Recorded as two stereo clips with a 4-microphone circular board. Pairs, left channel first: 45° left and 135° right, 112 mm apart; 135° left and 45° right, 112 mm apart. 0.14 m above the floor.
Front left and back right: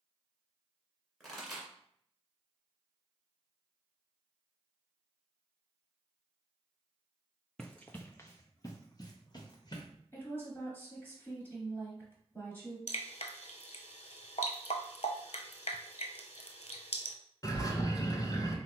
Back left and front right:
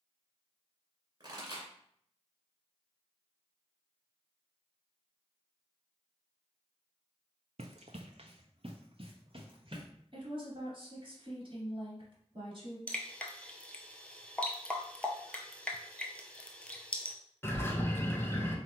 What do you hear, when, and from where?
1.2 s a pop: 45° right, 1.7 m
7.6 s running footsteps: 40° right, 0.5 m; by 9.8 s straight ahead, 1.6 m
10.1 s a woman speaking: 20° right, 2.0 m
12.9 s dripping: 55° left, 0.5 m
17.4 s a bird: 80° left, 0.7 m